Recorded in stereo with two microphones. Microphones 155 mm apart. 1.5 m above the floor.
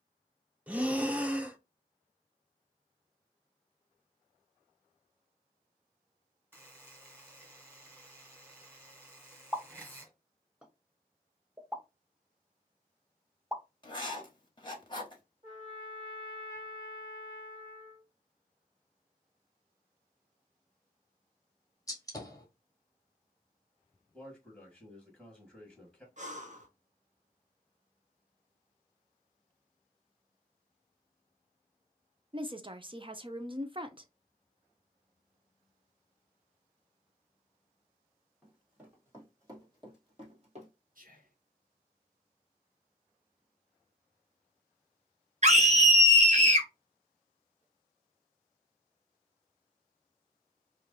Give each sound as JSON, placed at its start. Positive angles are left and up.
{"t": 0.7, "sound": "breathing", "side_deg": -10, "distance_m": 0.5}
{"t": 6.5, "sound": "a buzzer", "side_deg": -15, "distance_m": 1.8}
{"t": 9.5, "sound": "a pop", "side_deg": -5, "distance_m": 0.7}
{"t": 13.8, "sound": "writing", "side_deg": 30, "distance_m": 1.1}
{"t": 15.4, "sound": "a trumpet", "side_deg": -30, "distance_m": 1.4}
{"t": 21.9, "sound": "a gunshot", "side_deg": 20, "distance_m": 1.2}
{"t": 24.1, "sound": "a man speaking", "side_deg": 5, "distance_m": 1.4}
{"t": 26.2, "sound": "breathing", "side_deg": -50, "distance_m": 0.8}
{"t": 32.3, "sound": "a woman speaking", "side_deg": -35, "distance_m": 0.6}
{"t": 38.4, "sound": "running footsteps", "side_deg": -5, "distance_m": 2.0}
{"t": 41.0, "sound": "whispering", "side_deg": -60, "distance_m": 1.2}
{"t": 45.4, "sound": "a scream", "side_deg": -50, "distance_m": 1.1}